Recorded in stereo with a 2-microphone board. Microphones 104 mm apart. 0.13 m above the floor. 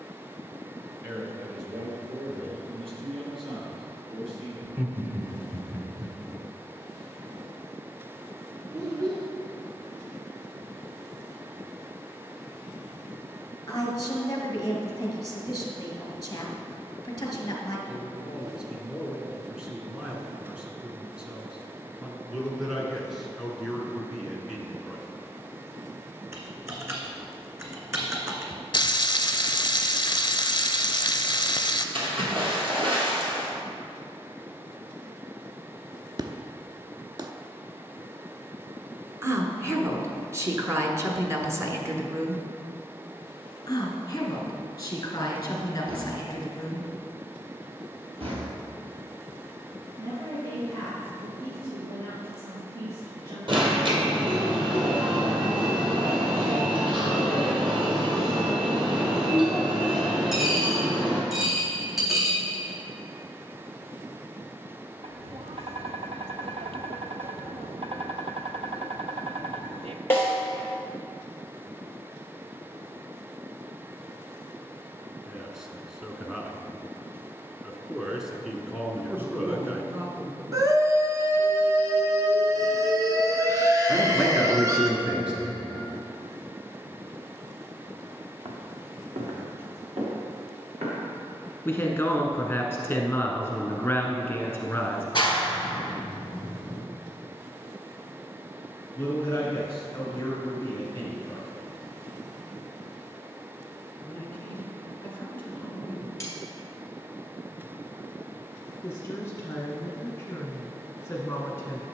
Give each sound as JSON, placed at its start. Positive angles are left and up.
{"t": 1.0, "sound": "a man speaking", "side_deg": -25, "distance_m": 2.0}
{"t": 4.6, "sound": "laughter", "side_deg": -20, "distance_m": 1.2}
{"t": 8.7, "sound": "a child speaking", "side_deg": -30, "distance_m": 1.3}
{"t": 13.7, "sound": "a woman speaking", "side_deg": 40, "distance_m": 1.7}
{"t": 17.9, "sound": "a man speaking", "side_deg": -10, "distance_m": 1.4}
{"t": 22.3, "sound": "a man speaking", "side_deg": 0, "distance_m": 1.5}
{"t": 26.3, "sound": "typing on a keyboard", "side_deg": -30, "distance_m": 1.6}
{"t": 28.7, "sound": "frying", "side_deg": 50, "distance_m": 0.5}
{"t": 31.9, "sound": "a splash", "side_deg": -60, "distance_m": 2.0}
{"t": 36.2, "sound": "an explosion", "side_deg": -45, "distance_m": 0.5}
{"t": 39.2, "sound": "a woman speaking", "side_deg": -30, "distance_m": 1.2}
{"t": 43.7, "sound": "a woman speaking", "side_deg": 35, "distance_m": 1.8}
{"t": 45.9, "sound": "knocking", "side_deg": -65, "distance_m": 2.0}
{"t": 50.0, "sound": "a woman speaking", "side_deg": -50, "distance_m": 3.0}
{"t": 53.5, "sound": "an alarm", "side_deg": -55, "distance_m": 2.5}
{"t": 60.3, "sound": "a dropped coin", "side_deg": -5, "distance_m": 3.0}
{"t": 65.0, "sound": "tapping", "side_deg": -75, "distance_m": 0.6}
{"t": 70.1, "sound": "a snare drum", "side_deg": 20, "distance_m": 3.0}
{"t": 75.3, "sound": "a man speaking", "side_deg": -5, "distance_m": 1.0}
{"t": 78.9, "sound": "a man speaking", "side_deg": -20, "distance_m": 1.1}
{"t": 80.5, "sound": "a scream", "side_deg": -30, "distance_m": 1.5}
{"t": 83.9, "sound": "a man speaking", "side_deg": -10, "distance_m": 1.7}
{"t": 88.5, "sound": "footsteps", "side_deg": -75, "distance_m": 1.7}
{"t": 91.7, "sound": "a man speaking", "side_deg": 15, "distance_m": 1.1}
{"t": 95.1, "sound": "a clap", "side_deg": 45, "distance_m": 1.7}
{"t": 99.0, "sound": "a man speaking", "side_deg": 25, "distance_m": 1.9}
{"t": 104.0, "sound": "a man speaking", "side_deg": 20, "distance_m": 1.6}
{"t": 106.2, "sound": "cutlery clinking", "side_deg": 30, "distance_m": 1.5}
{"t": 108.8, "sound": "a woman speaking", "side_deg": 25, "distance_m": 1.5}